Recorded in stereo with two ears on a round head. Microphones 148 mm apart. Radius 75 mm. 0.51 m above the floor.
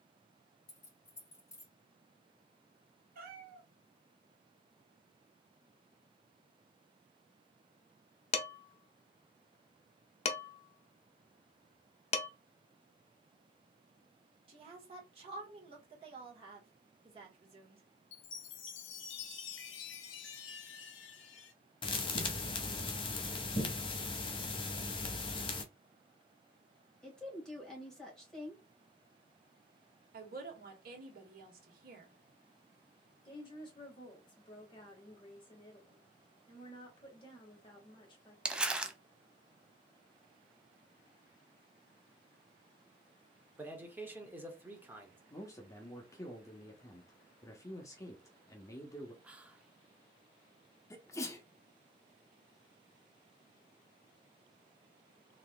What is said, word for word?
She has that charming look that they all have, his aunt resumed. It didn't do any such thing. I wouldn't want anybody else to hear. Dangerous revolts broke out in Greece and Italy, and were not put down without much fuss. But education is of three kinds. Most of them were killed in the attempt, but a few escaped and made their way.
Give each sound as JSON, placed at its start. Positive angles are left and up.
{"t": 0.7, "sound": "keys jangling", "side_deg": 20, "distance_m": 2.5}
{"t": 3.1, "sound": "a cat meowing", "side_deg": -60, "distance_m": 2.0}
{"t": 8.3, "sound": "dishes clattering", "side_deg": 40, "distance_m": 0.6}
{"t": 14.5, "sound": "a woman speaking", "side_deg": -35, "distance_m": 1.6}
{"t": 18.1, "sound": "a chime", "side_deg": 85, "distance_m": 0.8}
{"t": 21.8, "sound": "a thud", "side_deg": 30, "distance_m": 0.9}
{"t": 27.0, "sound": "a woman speaking", "side_deg": 5, "distance_m": 2.5}
{"t": 30.1, "sound": "a woman speaking", "side_deg": -55, "distance_m": 1.6}
{"t": 33.2, "sound": "a woman speaking", "side_deg": 30, "distance_m": 2.0}
{"t": 38.5, "sound": "crumpling", "side_deg": -5, "distance_m": 0.7}
{"t": 43.6, "sound": "a man speaking", "side_deg": -10, "distance_m": 1.2}
{"t": 45.3, "sound": "a man speaking", "side_deg": 20, "distance_m": 0.9}
{"t": 49.2, "sound": "whispering", "side_deg": -5, "distance_m": 0.6}
{"t": 50.9, "sound": "a sneeze", "side_deg": 20, "distance_m": 0.8}